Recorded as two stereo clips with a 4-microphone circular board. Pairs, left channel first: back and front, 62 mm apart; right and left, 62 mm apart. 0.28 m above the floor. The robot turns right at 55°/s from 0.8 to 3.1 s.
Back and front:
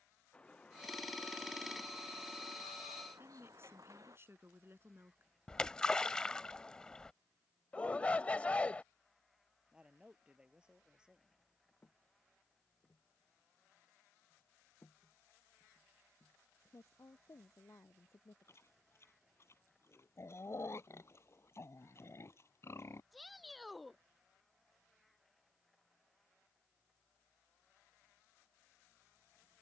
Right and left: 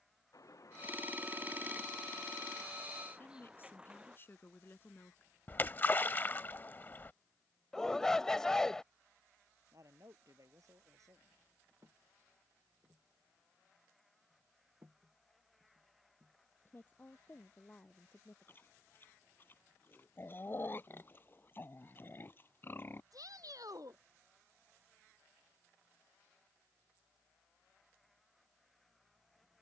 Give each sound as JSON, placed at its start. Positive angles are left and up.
{"t": 0.3, "sound": "a bird", "azimuth_deg": -110}
{"t": 3.2, "sound": "a woman speaking", "azimuth_deg": -40}
{"t": 5.5, "sound": "a splash", "azimuth_deg": -110}
{"t": 7.7, "sound": "a shout", "azimuth_deg": -155}
{"t": 9.7, "sound": "a man speaking", "azimuth_deg": 75}
{"t": 11.8, "sound": "footsteps", "azimuth_deg": 120}
{"t": 16.6, "sound": "a woman speaking", "azimuth_deg": -145}
{"t": 18.5, "sound": "chewing", "azimuth_deg": -140}
{"t": 23.1, "sound": "a shout", "azimuth_deg": 90}